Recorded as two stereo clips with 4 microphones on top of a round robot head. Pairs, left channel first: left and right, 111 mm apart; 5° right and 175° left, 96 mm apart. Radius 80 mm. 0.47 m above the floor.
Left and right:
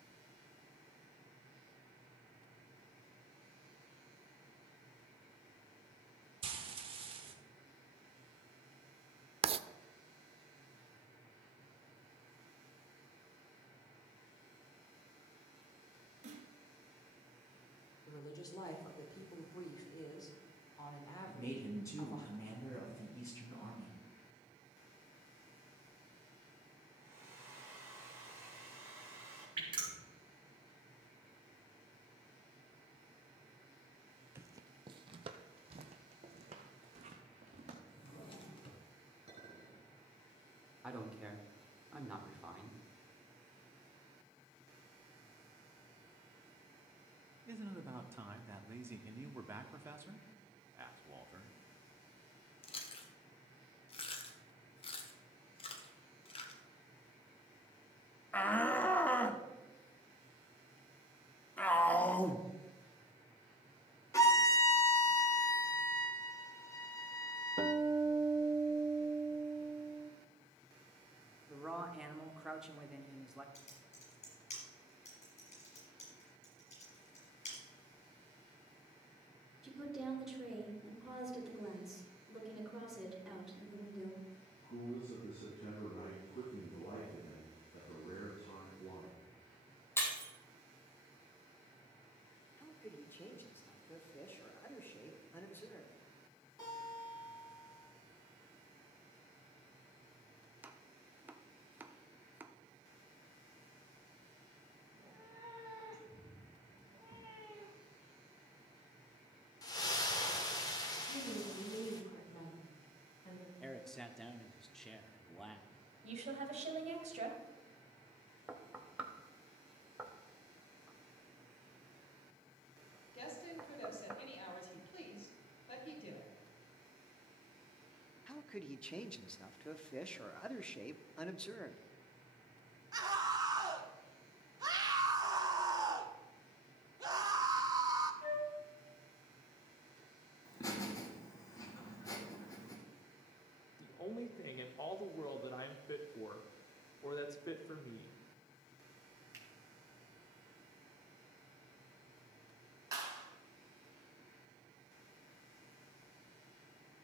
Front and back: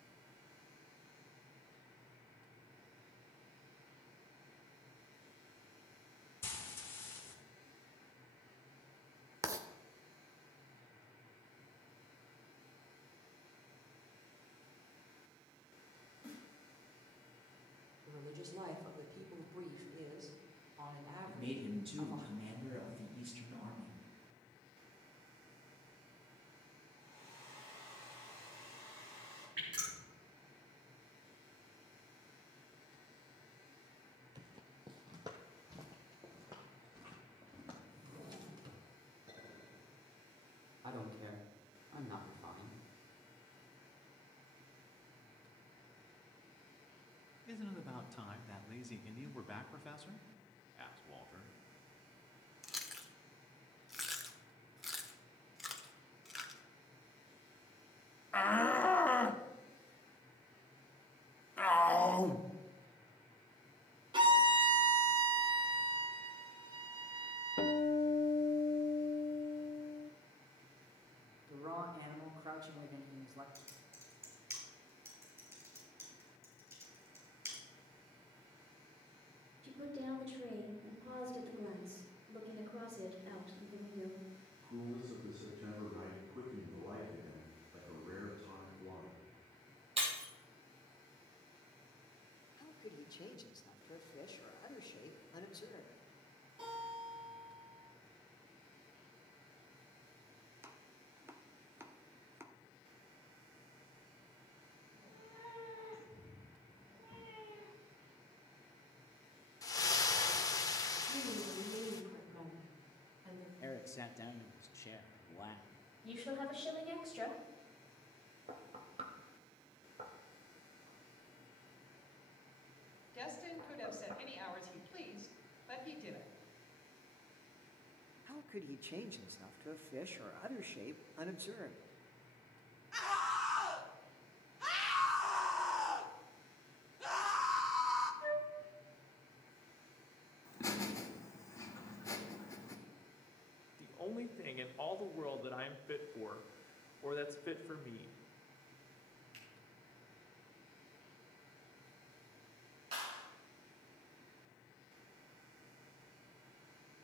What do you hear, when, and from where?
6.4 s frying: 70° right, 1.3 m
9.4 s writing: 125° right, 0.5 m
16.2 s a snare drum: 105° right, 1.8 m
18.1 s a woman speaking: 135° left, 1.8 m
21.3 s a man speaking: 150° left, 6 m
27.0 s a hair dryer: 160° right, 4.5 m
29.6 s dripping: 135° right, 4.5 m
34.4 s footsteps: 145° right, 0.5 m; by 37.8 s 115° right, 2.5 m
37.9 s a drawer: 130° left, 2.5 m
39.3 s a clink: 120° right, 4.5 m
40.8 s a man speaking: 165° right, 2.0 m
47.5 s a man speaking: 95° right, 0.8 m
52.6 s chewing: 85° left, 1.4 m
58.3 s a shout: 40° left, 0.9 m
64.1 s a violin: 150° left, 1.6 m
67.6 s a guitar: 35° right, 0.6 m
71.5 s a man speaking: 170° right, 1.3 m
73.5 s typing on a keyboard: 110° left, 5 m
79.6 s a woman speaking: 175° right, 6.5 m
84.5 s a man speaking: 125° left, 4 m
90.0 s breaking glass: 160° left, 4 m
92.6 s a man speaking: 25° left, 1.4 m
96.6 s a guitar: 145° left, 6 m
100.6 s chopping: 150° right, 0.9 m
104.9 s a cat meowing: 145° right, 4 m
109.6 s a splash: 40° left, 1.2 m
111.1 s a woman speaking: 135° left, 6 m
113.6 s a man speaking: 10° left, 1.0 m
116.0 s a woman speaking: 100° right, 2.5 m
118.5 s knocking: 170° right, 1.3 m
123.1 s a woman speaking: 70° left, 2.5 m
128.3 s a man speaking: 160° left, 0.7 m
132.9 s a scream: 100° right, 1.3 m
138.2 s a flute: 60° left, 1.7 m
140.4 s laughter: 40° left, 1.8 m
143.8 s a man speaking: 50° left, 1.0 m
149.3 s a finger snap: 155° right, 3 m
152.9 s a clap: 150° right, 3.5 m